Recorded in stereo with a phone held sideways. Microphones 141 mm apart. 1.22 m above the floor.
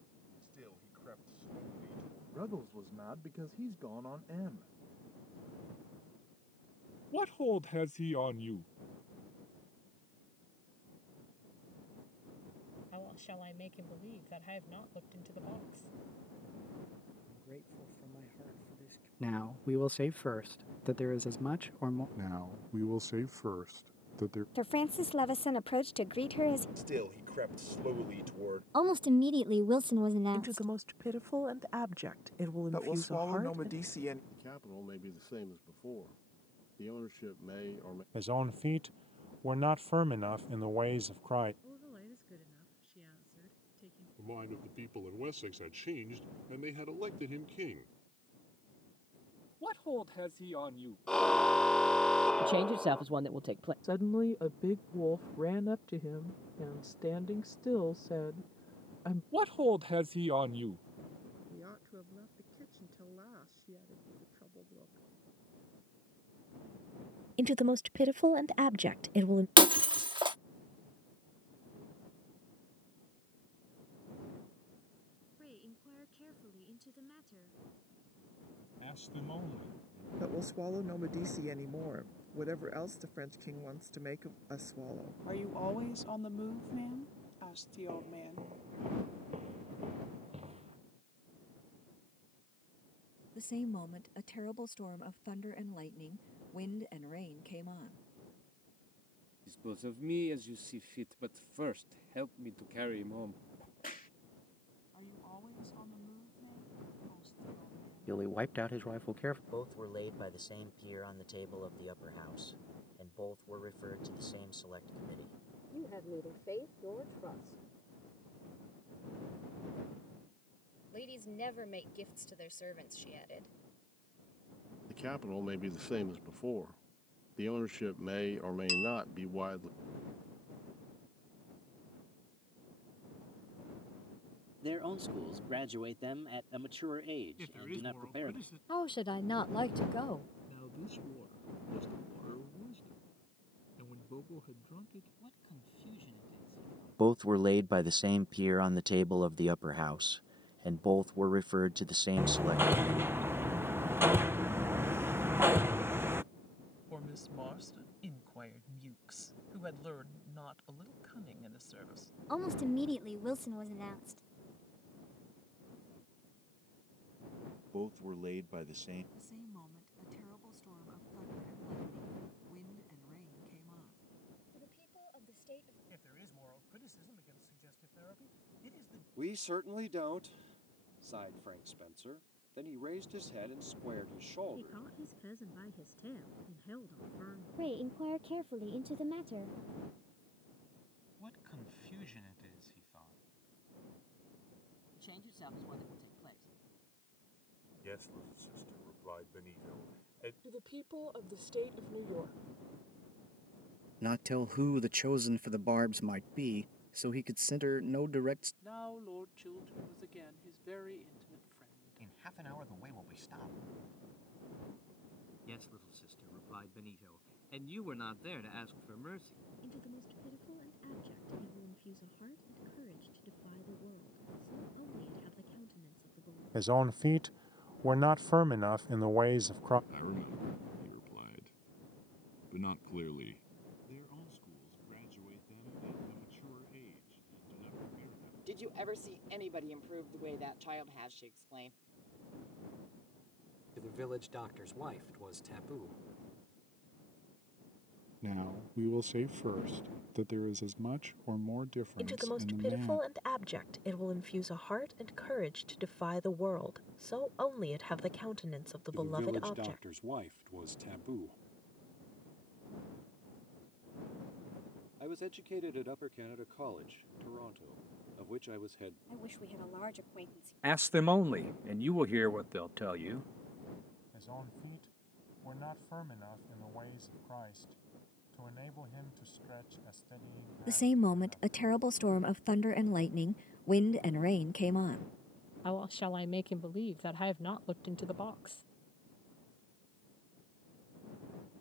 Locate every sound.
0.4 s a man speaking: 10° right (ahead or behind)
2.3 s a man speaking: 20° right (ahead or behind)
7.1 s a man speaking: 55° left (ahead or behind)
12.9 s a woman speaking: 60° left (ahead or behind)
17.3 s a man speaking: 15° left (ahead or behind)
19.2 s a man speaking: 10° left (ahead or behind)
22.2 s a man speaking: 20° right (ahead or behind)
24.6 s a woman speaking: 40° left (ahead or behind)
26.8 s a man speaking: 90° right
28.7 s a woman speaking: 35° right (ahead or behind)
30.3 s a woman speaking: 20° right (ahead or behind)
32.7 s a woman speaking: 20° left (ahead or behind)
34.3 s a man speaking: 25° left (ahead or behind)
38.1 s a man speaking: 45° right (ahead or behind)
41.6 s a woman speaking: 5° right (ahead or behind)
44.2 s a man speaking: 55° right (ahead or behind)
49.6 s a man speaking: 35° left (ahead or behind)
51.1 s a car horn: 5° left (ahead or behind)
52.4 s a man speaking: 35° right (ahead or behind)
53.8 s a woman speaking: 25° left (ahead or behind)
59.3 s a man speaking: 40° right (ahead or behind)
61.5 s a woman speaking: 25° right (ahead or behind)
67.4 s a woman speaking: 65° right (ahead or behind)
69.6 s breaking glass: 35° right (ahead or behind)
75.4 s a woman speaking: centre (ahead or behind)
78.8 s a man speaking: 50° left (ahead or behind)
80.2 s a woman speaking: 20° right (ahead or behind)
85.3 s a woman speaking: 45° left (ahead or behind)
87.9 s footsteps: 60° right (ahead or behind); by 90.8 s 45° right (ahead or behind)
93.3 s a woman speaking: 75° left (ahead or behind)
99.5 s a man speaking: 75° right (ahead or behind)
103.6 s a crack: 75° left (ahead or behind)
104.9 s a woman speaking: 40° left (ahead or behind)
108.1 s a man speaking: 10° left (ahead or behind)
109.5 s a man speaking: 30° left (ahead or behind)
115.7 s a woman speaking: 20° left (ahead or behind)
120.9 s a woman speaking: 75° left (ahead or behind)
124.9 s a man speaking: 5° right (ahead or behind)
128.7 s a bell: 60° right (ahead or behind)
134.6 s a man speaking: 40° right (ahead or behind)
137.4 s a man speaking: 10° left (ahead or behind)
138.7 s a woman speaking: 35° left (ahead or behind)
140.5 s a man speaking: 50° left (ahead or behind)
145.2 s a man speaking: 40° left (ahead or behind)
147.0 s a man speaking: 30° right (ahead or behind)
152.2 s hammering: 15° right (ahead or behind)
156.9 s a woman speaking: centre (ahead or behind)
162.3 s a woman speaking: centre (ahead or behind)
167.7 s a man speaking: 60° right (ahead or behind)
169.1 s a woman speaking: centre (ahead or behind)
174.5 s a woman speaking: 80° left
175.9 s a man speaking: 20° left (ahead or behind)
179.2 s a man speaking: 55° right (ahead or behind)
184.5 s a woman speaking: 15° left (ahead or behind)
187.6 s a woman speaking: 40° right (ahead or behind)
191.2 s a man speaking: 5° left (ahead or behind)
194.9 s a man speaking: 30° left (ahead or behind)
197.8 s a man speaking: 15° left (ahead or behind)
200.4 s a woman speaking: 35° right (ahead or behind)
204.0 s a man speaking: 85° right
208.6 s a woman speaking: 5° left (ahead or behind)
212.0 s a man speaking: centre (ahead or behind)
215.5 s a man speaking: 10° left (ahead or behind)
219.6 s a woman speaking: 70° left (ahead or behind)
226.5 s a man speaking: 30° right (ahead or behind)
229.9 s a man speaking: 90° left
233.9 s a man speaking: 55° left (ahead or behind)
238.5 s a woman speaking: 50° right (ahead or behind)
243.8 s a man speaking: 5° right (ahead or behind)
248.2 s a man speaking: 60° right (ahead or behind)
252.0 s a woman speaking: 5° left (ahead or behind)
258.9 s a man speaking: 70° right (ahead or behind)
265.0 s a man speaking: 60° right (ahead or behind)
269.1 s a woman speaking: 55° left (ahead or behind)
270.6 s a man speaking: 15° right (ahead or behind)
274.1 s a man speaking: 35° left (ahead or behind)
280.7 s a woman speaking: 70° left (ahead or behind)
285.6 s a woman speaking: 40° left (ahead or behind)